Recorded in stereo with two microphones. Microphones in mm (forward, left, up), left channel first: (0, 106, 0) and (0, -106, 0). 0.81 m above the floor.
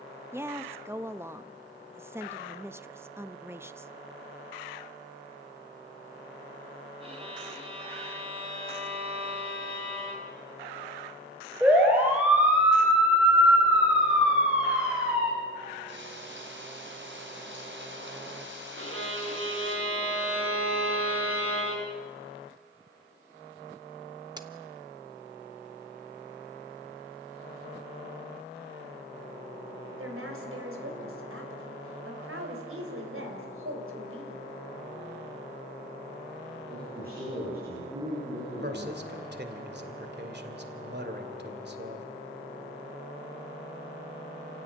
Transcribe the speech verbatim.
Yes, go along, assented her mistress ungraciously. Their mass bears witness to apathy. A crowd is easily led as a whole to obedience. Ursus continued his imprecations, muttering to himself.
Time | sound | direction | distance
0.3 | a woman speaking | 10° right (ahead or behind) | 0.8 m
7.0 | a violin | 25° right (ahead or behind) | 4.5 m
11.6 | a siren | 10° right (ahead or behind) | 5.5 m
15.9 | frying | 60° right (ahead or behind) | 4 m
18.8 | a violin | 85° right | 4 m
24.4 | a crack | 20° right (ahead or behind) | 1.1 m
30.0 | a woman speaking | 80° right | 4 m
36.6 | a man speaking | 45° right (ahead or behind) | 10 m
38.6 | a man speaking | 50° right (ahead or behind) | 2.5 m